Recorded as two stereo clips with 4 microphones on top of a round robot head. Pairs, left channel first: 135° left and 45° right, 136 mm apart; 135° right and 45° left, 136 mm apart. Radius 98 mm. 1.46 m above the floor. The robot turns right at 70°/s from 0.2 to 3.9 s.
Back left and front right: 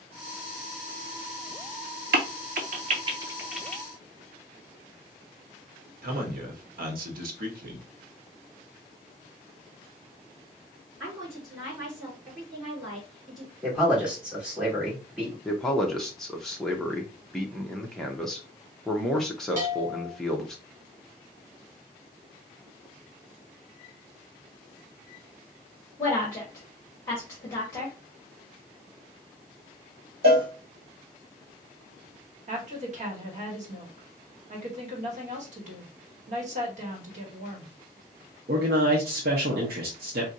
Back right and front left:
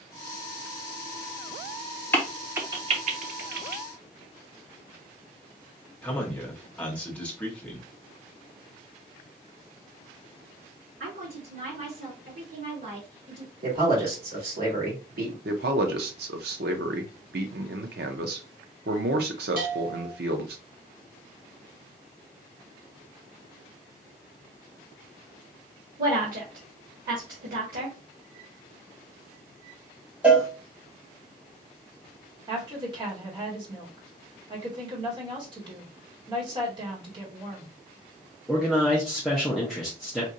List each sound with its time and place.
2.1 s a crack: 60° right, 0.5 m; by 3.8 s 60° left, 0.5 m
6.0 s a man speaking: 55° right, 1.2 m
11.0 s a woman speaking: 40° left, 3 m
13.6 s a man speaking: 35° left, 2.5 m
15.4 s a man speaking: 45° left, 0.7 m
19.6 s a bell: 25° left, 2 m
26.0 s a woman speaking: 65° left, 1.3 m
30.2 s a cowbell: 35° right, 0.9 m
32.5 s a woman speaking: 10° right, 1.6 m
38.5 s a man speaking: 45° right, 0.8 m